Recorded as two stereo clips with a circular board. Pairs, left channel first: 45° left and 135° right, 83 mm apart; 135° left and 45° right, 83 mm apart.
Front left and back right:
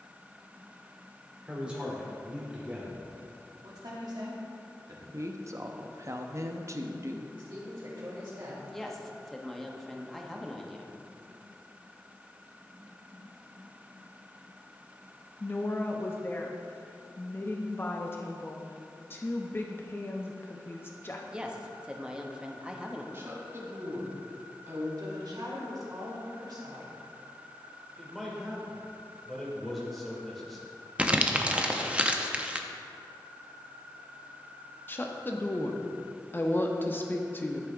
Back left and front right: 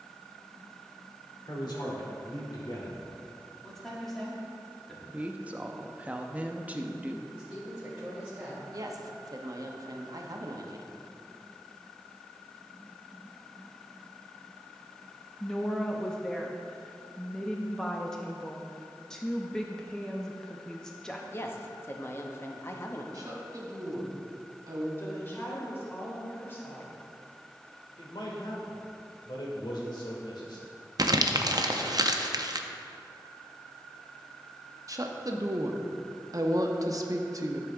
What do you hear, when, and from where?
1.5 s a man speaking: 150° left, 2.5 m
3.6 s a man speaking: 140° right, 1.8 m
5.1 s a woman speaking: 110° right, 0.6 m
7.4 s a man speaking: 120° right, 2.5 m
8.7 s a woman speaking: 40° right, 0.8 m
15.4 s a woman speaking: 65° left, 0.5 m
21.3 s a woman speaking: 155° left, 0.7 m
23.1 s a woman speaking: 80° right, 2 m
25.0 s a woman speaking: 165° right, 2 m
28.0 s a man speaking: 135° left, 2.0 m
31.0 s crumpling: 65° right, 0.5 m
34.9 s a woman speaking: 15° right, 0.7 m